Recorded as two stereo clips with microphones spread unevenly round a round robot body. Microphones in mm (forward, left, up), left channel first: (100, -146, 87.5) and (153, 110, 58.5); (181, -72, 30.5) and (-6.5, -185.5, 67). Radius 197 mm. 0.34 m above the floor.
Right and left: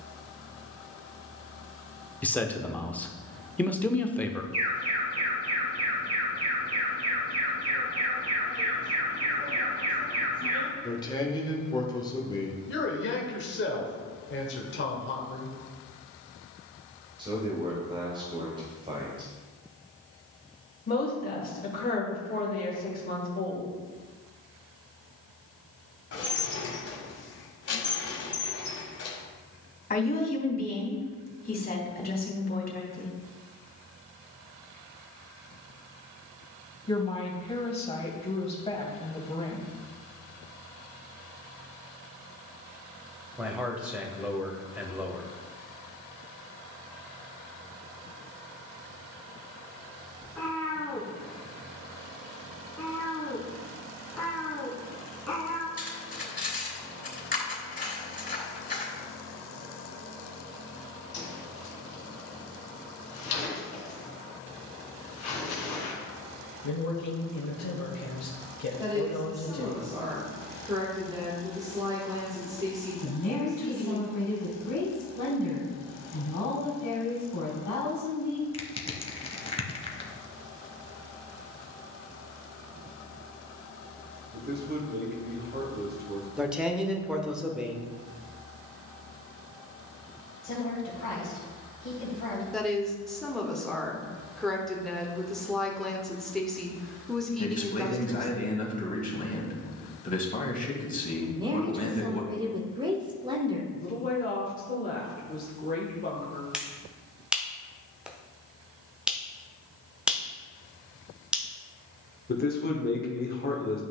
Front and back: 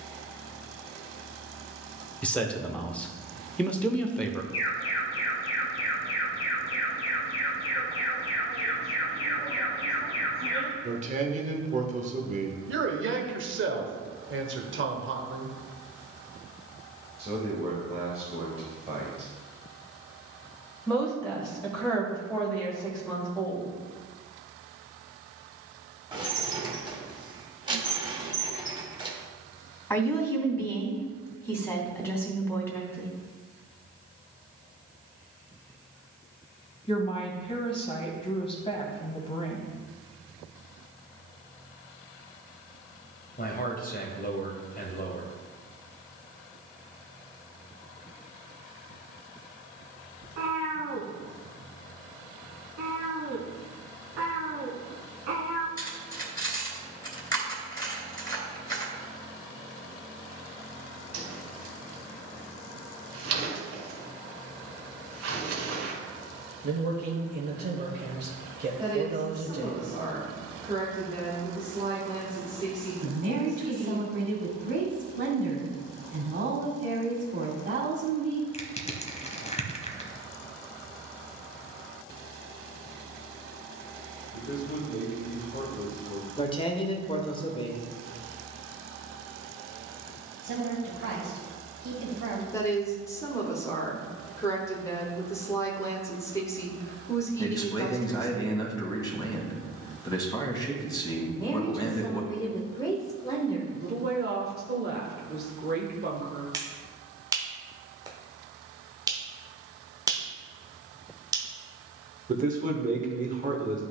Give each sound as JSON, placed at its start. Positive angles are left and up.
{"t": 2.2, "sound": "a man speaking", "azimuth_deg": -10, "distance_m": 0.9}
{"t": 4.5, "sound": "an alarm", "azimuth_deg": 55, "distance_m": 2.5}
{"t": 10.8, "sound": "a man speaking", "azimuth_deg": -170, "distance_m": 0.9}
{"t": 12.7, "sound": "a man speaking", "azimuth_deg": -140, "distance_m": 1.3}
{"t": 17.2, "sound": "a man speaking", "azimuth_deg": 145, "distance_m": 1.5}
{"t": 20.9, "sound": "a woman speaking", "azimuth_deg": -45, "distance_m": 2.0}
{"t": 26.1, "sound": "dishes clattering", "azimuth_deg": -75, "distance_m": 2.0}
{"t": 29.9, "sound": "a woman speaking", "azimuth_deg": -45, "distance_m": 3.5}
{"t": 36.9, "sound": "a woman speaking", "azimuth_deg": -30, "distance_m": 2.5}
{"t": 43.4, "sound": "a man speaking", "azimuth_deg": -5, "distance_m": 1.9}
{"t": 50.2, "sound": "a cat meowing", "azimuth_deg": 170, "distance_m": 1.3}
{"t": 55.8, "sound": "cutlery clinking", "azimuth_deg": -45, "distance_m": 3.0}
{"t": 61.1, "sound": "a whoosh", "azimuth_deg": -150, "distance_m": 2.5}
{"t": 66.6, "sound": "a man speaking", "azimuth_deg": -105, "distance_m": 1.3}
{"t": 68.8, "sound": "a woman speaking", "azimuth_deg": 140, "distance_m": 1.6}
{"t": 73.0, "sound": "a woman speaking", "azimuth_deg": -120, "distance_m": 2.0}
{"t": 78.5, "sound": "crushing", "azimuth_deg": -30, "distance_m": 1.3}
{"t": 84.3, "sound": "a man speaking", "azimuth_deg": 50, "distance_m": 2.0}
{"t": 86.4, "sound": "a man speaking", "azimuth_deg": 5, "distance_m": 1.3}
{"t": 90.4, "sound": "a woman speaking", "azimuth_deg": -160, "distance_m": 2.5}
{"t": 92.5, "sound": "a woman speaking", "azimuth_deg": 0, "distance_m": 1.5}
{"t": 97.4, "sound": "a man speaking", "azimuth_deg": -40, "distance_m": 2.5}
{"t": 101.2, "sound": "a woman speaking", "azimuth_deg": 45, "distance_m": 1.5}
{"t": 103.7, "sound": "a woman speaking", "azimuth_deg": -145, "distance_m": 1.4}
{"t": 106.5, "sound": "a finger snap", "azimuth_deg": 140, "distance_m": 0.8}
{"t": 112.3, "sound": "a man speaking", "azimuth_deg": -120, "distance_m": 1.6}